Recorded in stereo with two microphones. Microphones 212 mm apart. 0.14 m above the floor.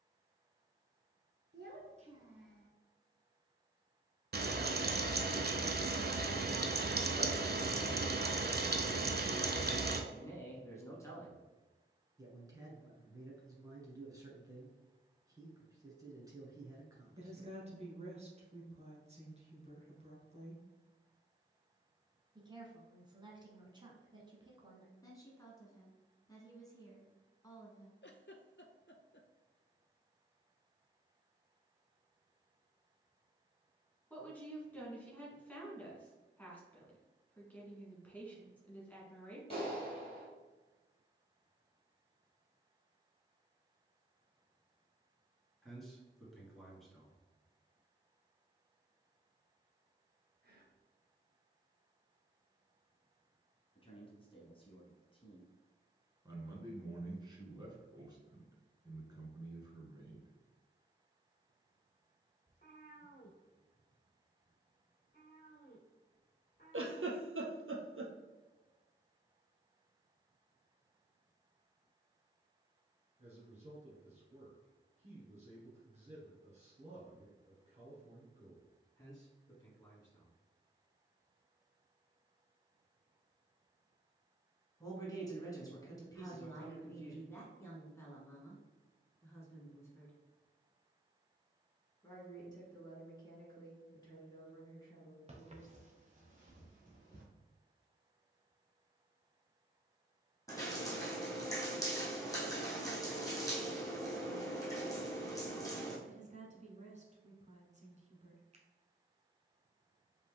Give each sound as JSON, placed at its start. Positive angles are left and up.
{"t": 1.5, "sound": "a child speaking", "side_deg": -55, "distance_m": 1.5}
{"t": 4.3, "sound": "frying", "side_deg": -50, "distance_m": 0.6}
{"t": 10.1, "sound": "a man speaking", "side_deg": 15, "distance_m": 1.3}
{"t": 12.2, "sound": "a man speaking", "side_deg": -15, "distance_m": 1.6}
{"t": 17.2, "sound": "a woman speaking", "side_deg": -30, "distance_m": 1.8}
{"t": 22.4, "sound": "a woman speaking", "side_deg": -20, "distance_m": 1.1}
{"t": 25.0, "sound": "a woman speaking", "side_deg": 15, "distance_m": 1.3}
{"t": 28.0, "sound": "a giggle", "side_deg": 60, "distance_m": 0.6}
{"t": 34.1, "sound": "a woman speaking", "side_deg": 5, "distance_m": 1.5}
{"t": 39.5, "sound": "a clap", "side_deg": 25, "distance_m": 2.0}
{"t": 45.6, "sound": "a man speaking", "side_deg": 0, "distance_m": 1.9}
{"t": 50.4, "sound": "whispering", "side_deg": -50, "distance_m": 1.6}
{"t": 53.8, "sound": "a man speaking", "side_deg": 25, "distance_m": 1.3}
{"t": 56.2, "sound": "a man speaking", "side_deg": -20, "distance_m": 1.5}
{"t": 62.5, "sound": "a cat meowing", "side_deg": 40, "distance_m": 1.7}
{"t": 66.7, "sound": "a giggle", "side_deg": -75, "distance_m": 0.9}
{"t": 73.2, "sound": "a man speaking", "side_deg": -30, "distance_m": 1.4}
{"t": 79.0, "sound": "a man speaking", "side_deg": 15, "distance_m": 1.4}
{"t": 84.8, "sound": "a man speaking", "side_deg": 15, "distance_m": 1.4}
{"t": 86.2, "sound": "a woman speaking", "side_deg": 10, "distance_m": 1.8}
{"t": 92.0, "sound": "a woman speaking", "side_deg": 20, "distance_m": 2.0}
{"t": 95.3, "sound": "footsteps", "side_deg": -30, "distance_m": 1.3}
{"t": 100.5, "sound": "dripping", "side_deg": 15, "distance_m": 2.0}
{"t": 106.1, "sound": "a woman speaking", "side_deg": -35, "distance_m": 1.2}
{"t": 108.5, "sound": "a finger snap", "side_deg": -30, "distance_m": 1.0}